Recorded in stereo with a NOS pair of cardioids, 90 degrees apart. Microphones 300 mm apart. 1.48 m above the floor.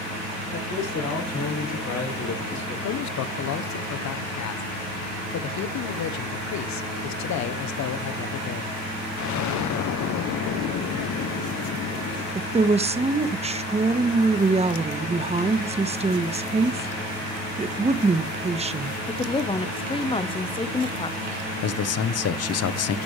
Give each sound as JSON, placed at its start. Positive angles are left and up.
{"t": 0.5, "sound": "a man speaking", "azimuth_deg": 55, "distance_m": 6.0}
{"t": 2.8, "sound": "a man speaking", "azimuth_deg": 65, "distance_m": 0.9}
{"t": 9.2, "sound": "an explosion", "azimuth_deg": 65, "distance_m": 0.8}
{"t": 12.3, "sound": "a woman speaking", "azimuth_deg": -20, "distance_m": 1.3}
{"t": 19.1, "sound": "a woman speaking", "azimuth_deg": 15, "distance_m": 1.0}
{"t": 21.6, "sound": "a man speaking", "azimuth_deg": 55, "distance_m": 1.0}